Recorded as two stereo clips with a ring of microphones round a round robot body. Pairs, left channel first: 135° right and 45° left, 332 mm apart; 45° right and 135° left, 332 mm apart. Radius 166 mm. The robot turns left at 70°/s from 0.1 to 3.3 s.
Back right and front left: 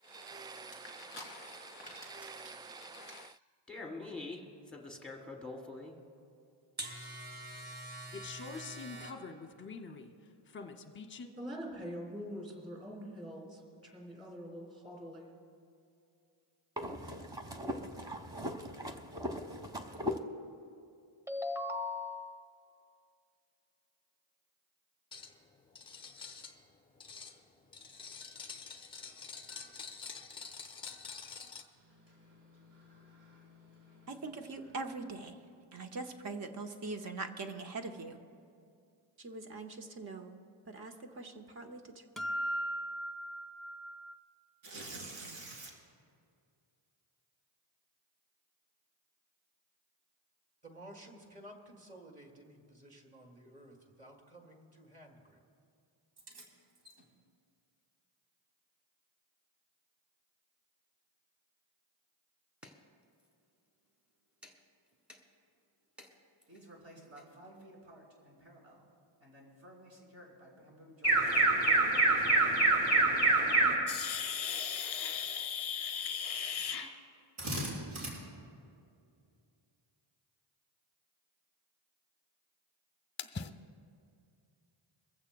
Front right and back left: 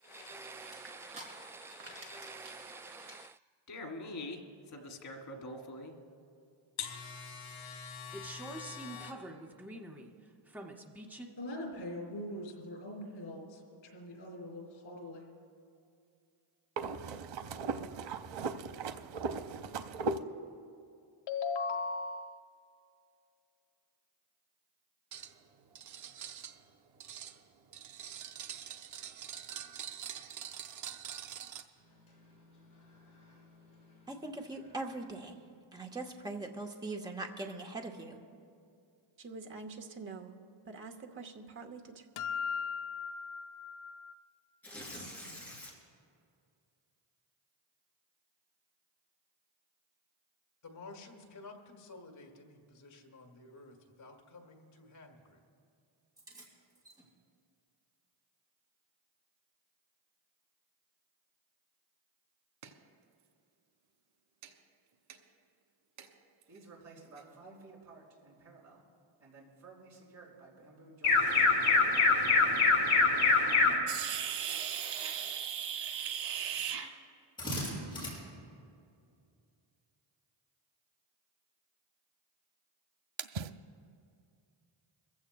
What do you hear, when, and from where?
0.7 s crushing: 125° right, 3 m; by 3.2 s 65° left, 3 m
3.7 s a man speaking: 50° right, 1.5 m
6.8 s a buzzer: 20° right, 1.6 m
8.1 s a woman speaking: 145° right, 0.9 m
11.4 s a woman speaking: 30° right, 4.5 m
16.8 s breathing: 125° left, 0.7 m
21.3 s a ringtone: 35° right, 1.0 m
25.1 s a clink: 150° left, 0.8 m
31.7 s a microwave: 25° left, 5.5 m
34.1 s a woman speaking: 60° left, 1.0 m
39.2 s a woman speaking: 90° left, 1.1 m
42.2 s a guitar: 45° right, 0.6 m
44.6 s tearing paper: 40° left, 2.5 m
50.6 s a man speaking: 20° right, 1.6 m
56.2 s keys jangling: 55° left, 2.5 m
62.6 s chopping: 130° left, 1.4 m
66.5 s a man speaking: 95° left, 4.5 m
71.0 s an alarm: 5° right, 3.5 m
73.9 s a hiss: 170° left, 1.4 m
77.4 s a drill: 30° left, 6 m
83.2 s a splash: 165° left, 0.5 m